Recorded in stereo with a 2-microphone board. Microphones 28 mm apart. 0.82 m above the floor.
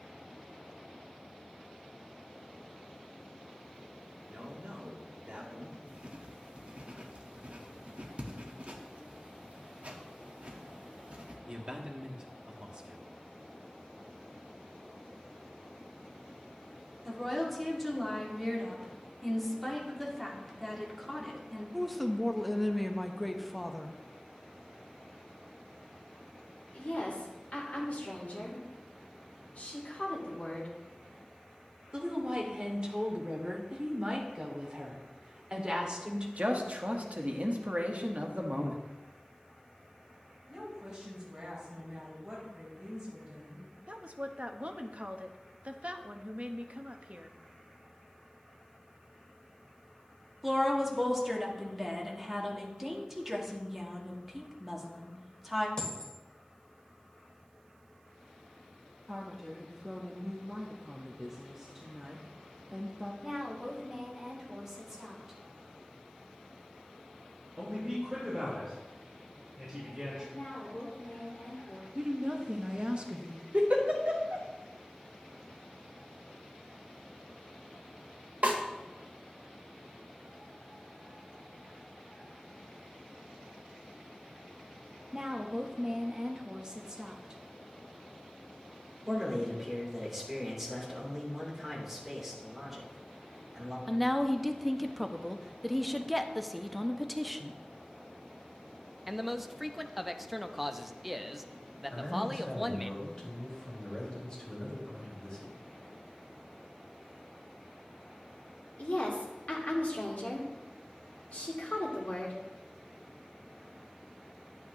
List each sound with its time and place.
4.3 s a man speaking: 60° right (ahead or behind), 3 m
5.9 s writing: 55° right (ahead or behind), 1.2 m
11.5 s a man speaking: 30° right (ahead or behind), 1.2 m
17.1 s a woman speaking: centre (ahead or behind), 2 m
21.7 s a woman speaking: centre (ahead or behind), 0.8 m
26.7 s a woman speaking: 55° left (ahead or behind), 3 m
31.9 s a woman speaking: 35° right (ahead or behind), 1.9 m
36.4 s a man speaking: 55° right (ahead or behind), 1.1 m
40.5 s a woman speaking: 25° right (ahead or behind), 3.5 m
43.9 s a woman speaking: 50° right (ahead or behind), 0.7 m
50.4 s a woman speaking: 10° right (ahead or behind), 1.7 m
55.8 s a dropped coin: 35° left (ahead or behind), 1.6 m
59.1 s a woman speaking: 20° right (ahead or behind), 0.9 m
63.2 s a woman speaking: 15° right (ahead or behind), 3.5 m
67.6 s a man speaking: 10° right (ahead or behind), 3 m
70.3 s a woman speaking: 75° left (ahead or behind), 2 m
72.0 s a woman speaking: 40° right (ahead or behind), 1.1 m
73.5 s a giggle: 60° right (ahead or behind), 2.5 m
78.4 s a snare drum: 75° right (ahead or behind), 1.6 m
85.1 s a woman speaking: 25° right (ahead or behind), 0.8 m
89.1 s a man speaking: 15° right (ahead or behind), 3 m
93.9 s a woman speaking: centre (ahead or behind), 0.7 m
99.1 s a man speaking: 10° right (ahead or behind), 0.6 m
101.9 s a man speaking: 25° left (ahead or behind), 4 m
108.8 s a woman speaking: 65° left (ahead or behind), 2 m